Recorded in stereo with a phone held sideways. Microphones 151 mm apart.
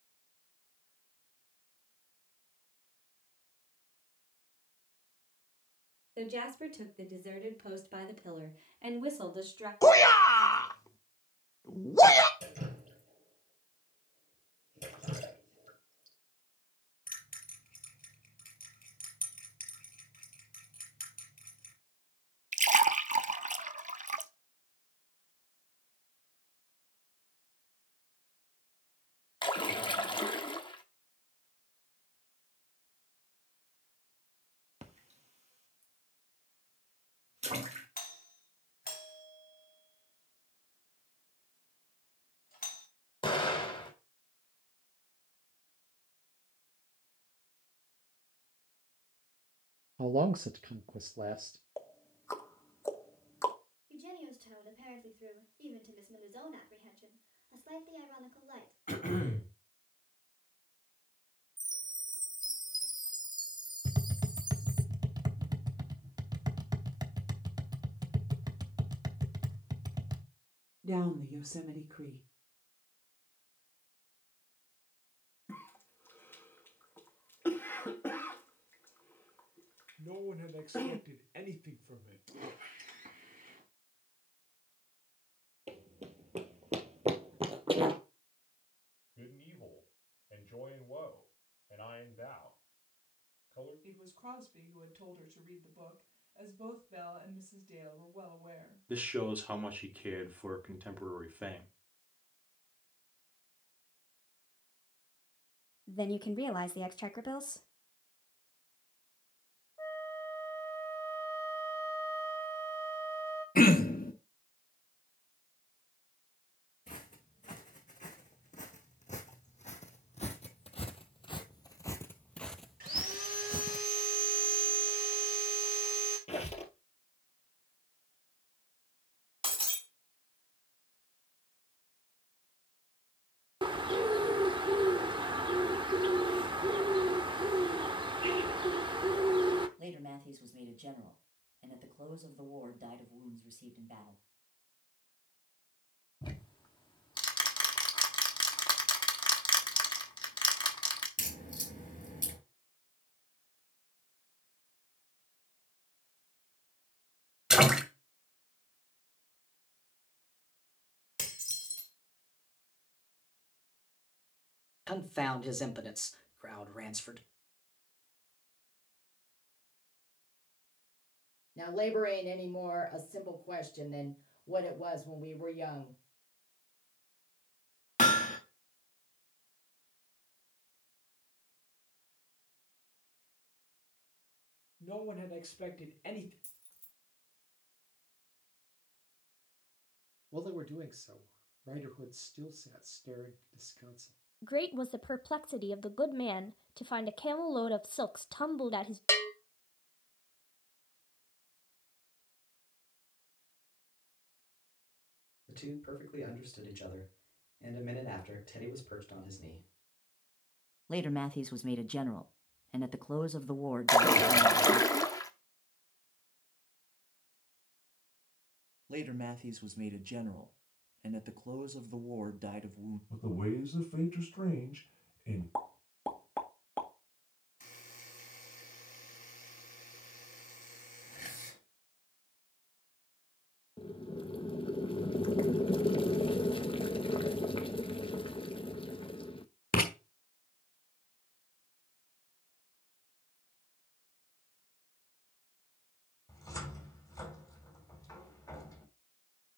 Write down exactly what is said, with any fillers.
So Jasper took the deserted post by the pillar and whistled a struck. Hoo-yah! Hoo-yah! How long such conquests last? Eugenio's tone apparently threw, even to Miss Miller's own apprehension, a slightly ironical light. Down the Yosemite Cree. No one had expected anything from it. Good and evil, and joy and woe, and I and thou. Color? It was Crosby who had told her to read the book, as both Belle and Missus Dale were well aware. This shows how much he cared for contemporary fame. Then you can realize the exchequer bills? Later, Matthews was made a general, and at the close of the war died of wounds received in battle. Confound his impotence, growled Ransford. Now, labor ain't any more a simple question than what it was when we were young. No one had expected anything. While they were doing so, Riderhood still sat staring to the sconson. Great was the perplexity of the good man to find a camel load of silks tumbled at his... The two perfectly understood each other, and a minute after, Teddy was perched on his knee. Later, Matthews was made a general, and at the close of the war... Later, Matthews was made a general, and at the close of the war died of wound. But the ways of fate are strange, and...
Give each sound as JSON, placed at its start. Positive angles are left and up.
{"t": 6.2, "sound": "a woman speaking", "side_deg": -65, "distance_m": 4.0}
{"t": 9.8, "sound": "a shout", "side_deg": 20, "distance_m": 0.9}
{"t": 12.4, "sound": "dripping", "side_deg": -60, "distance_m": 3.5}
{"t": 17.1, "sound": "a bell", "side_deg": 70, "distance_m": 5.5}
{"t": 22.5, "sound": "a splash", "side_deg": -55, "distance_m": 0.5}
{"t": 29.4, "sound": "a splash", "side_deg": 30, "distance_m": 0.8}
{"t": 34.8, "sound": "a splash", "side_deg": -45, "distance_m": 1.5}
{"t": 38.0, "sound": "a doorbell", "side_deg": 75, "distance_m": 3.0}
{"t": 43.2, "sound": "an explosion", "side_deg": 35, "distance_m": 2.5}
{"t": 50.0, "sound": "a man speaking", "side_deg": -65, "distance_m": 0.6}
{"t": 51.8, "sound": "ticking", "side_deg": 20, "distance_m": 1.0}
{"t": 53.9, "sound": "a woman speaking", "side_deg": -70, "distance_m": 4.0}
{"t": 58.9, "sound": "throat clearing", "side_deg": 65, "distance_m": 5.0}
{"t": 61.6, "sound": "a chime", "side_deg": -30, "distance_m": 0.6}
{"t": 63.9, "sound": "tapping", "side_deg": -25, "distance_m": 0.9}
{"t": 70.8, "sound": "a woman speaking", "side_deg": -35, "distance_m": 2.0}
{"t": 75.5, "sound": "a cough", "side_deg": 15, "distance_m": 1.3}
{"t": 80.0, "sound": "a man speaking", "side_deg": -80, "distance_m": 2.5}
{"t": 82.3, "sound": "a squeak", "side_deg": -70, "distance_m": 3.0}
{"t": 85.7, "sound": "running footsteps", "side_deg": -50, "distance_m": 1.4}
{"t": 89.2, "sound": "a man speaking", "side_deg": 65, "distance_m": 5.5}
{"t": 93.8, "sound": "a woman speaking", "side_deg": -60, "distance_m": 4.0}
{"t": 98.9, "sound": "a man speaking", "side_deg": -10, "distance_m": 1.9}
{"t": 105.9, "sound": "a woman speaking", "side_deg": 30, "distance_m": 1.0}
{"t": 109.8, "sound": "a flute", "side_deg": 25, "distance_m": 1.9}
{"t": 113.5, "sound": "throat clearing", "side_deg": 70, "distance_m": 1.0}
{"t": 116.9, "sound": "footsteps", "side_deg": 55, "distance_m": 3.0}
{"t": 122.8, "sound": "sawing", "side_deg": -70, "distance_m": 3.0}
{"t": 126.3, "sound": "a squeak", "side_deg": 45, "distance_m": 1.8}
{"t": 129.4, "sound": "breaking glass", "side_deg": -40, "distance_m": 1.9}
{"t": 133.6, "sound": "a bird", "side_deg": -35, "distance_m": 0.8}
{"t": 139.8, "sound": "a man speaking", "side_deg": -65, "distance_m": 4.0}
{"t": 146.2, "sound": "ticking", "side_deg": 30, "distance_m": 1.4}
{"t": 151.2, "sound": "a crack", "side_deg": 60, "distance_m": 5.0}
{"t": 157.5, "sound": "a splash", "side_deg": -5, "distance_m": 1.5}
{"t": 161.2, "sound": "dishes clattering", "side_deg": 60, "distance_m": 2.5}
{"t": 164.9, "sound": "a man speaking", "side_deg": 5, "distance_m": 2.0}
{"t": 171.6, "sound": "a woman speaking", "side_deg": 75, "distance_m": 2.5}
{"t": 178.0, "sound": "hammering", "side_deg": 55, "distance_m": 1.5}
{"t": 184.8, "sound": "a man speaking", "side_deg": 75, "distance_m": 4.5}
{"t": 186.4, "sound": "keys jangling", "side_deg": 40, "distance_m": 2.5}
{"t": 190.3, "sound": "a man speaking", "side_deg": -45, "distance_m": 1.5}
{"t": 194.4, "sound": "a woman speaking", "side_deg": 30, "distance_m": 0.6}
{"t": 199.1, "sound": "a bell", "side_deg": 20, "distance_m": 0.8}
{"t": 205.5, "sound": "a man speaking", "side_deg": 75, "distance_m": 5.0}
{"t": 210.9, "sound": "a man speaking", "side_deg": 10, "distance_m": 0.5}
{"t": 213.9, "sound": "a splash", "side_deg": 20, "distance_m": 0.6}
{"t": 218.9, "sound": "a man speaking", "side_deg": -65, "distance_m": 1.2}
{"t": 223.1, "sound": "a man speaking", "side_deg": 60, "distance_m": 4.0}
{"t": 225.6, "sound": "a pop", "side_deg": 15, "distance_m": 1.7}
{"t": 227.6, "sound": "a buzzer", "side_deg": 65, "distance_m": 5.5}
{"t": 233.8, "sound": "boiling", "side_deg": 35, "distance_m": 0.7}
{"t": 239.7, "sound": "writing", "side_deg": 75, "distance_m": 1.3}
{"t": 246.3, "sound": "a cupboard door", "side_deg": 25, "distance_m": 2.5}